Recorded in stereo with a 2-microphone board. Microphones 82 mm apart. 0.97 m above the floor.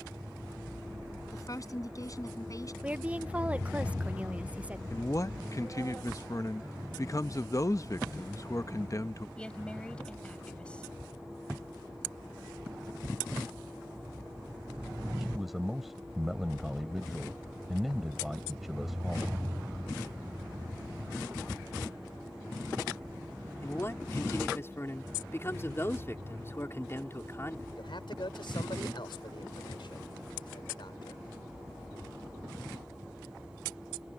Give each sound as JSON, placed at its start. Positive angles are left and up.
{"t": 1.3, "sound": "a woman speaking", "side_deg": 45}
{"t": 2.8, "sound": "a woman speaking", "side_deg": -15}
{"t": 4.9, "sound": "a man speaking", "side_deg": 40}
{"t": 9.4, "sound": "a woman speaking", "side_deg": 15}
{"t": 15.2, "sound": "a man speaking", "side_deg": 0}
{"t": 23.6, "sound": "a man speaking", "side_deg": 30}
{"t": 27.8, "sound": "a man speaking", "side_deg": 80}